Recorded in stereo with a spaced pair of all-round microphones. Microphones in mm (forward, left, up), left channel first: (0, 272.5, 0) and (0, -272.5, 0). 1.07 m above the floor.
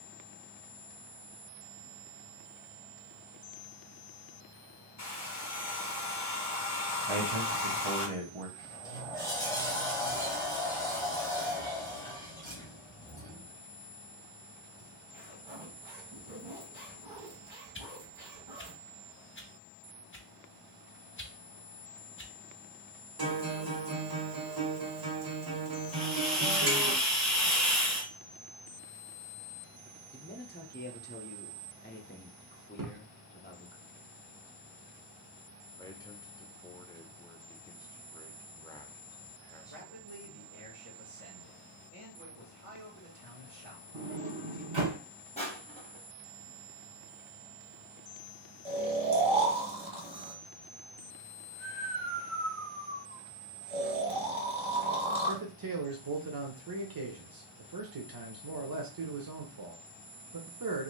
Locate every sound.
5.0 s a hair dryer: 35° left (ahead or behind), 0.7 m
7.1 s a man speaking: 65° right (ahead or behind), 0.9 m
8.6 s a sliding door: 5° left (ahead or behind), 1.5 m
14.8 s a zipper: 5° right (ahead or behind), 1.6 m
17.8 s a whoosh: 25° left (ahead or behind), 0.5 m
23.2 s a guitar: 45° right (ahead or behind), 1.1 m
25.9 s a hiss: 30° right (ahead or behind), 1.9 m
30.1 s a man speaking: 20° left (ahead or behind), 0.7 m
32.8 s a thud: 40° right (ahead or behind), 0.7 m
35.8 s a man speaking: 10° left (ahead or behind), 0.6 m
39.7 s a man speaking: 75° right (ahead or behind), 1.1 m
43.9 s a sliding door: 70° right (ahead or behind), 1.7 m
45.4 s crushing: 10° left (ahead or behind), 0.8 m
48.6 s snoring: 60° right (ahead or behind), 1.0 m
55.3 s a man speaking: 40° right (ahead or behind), 0.6 m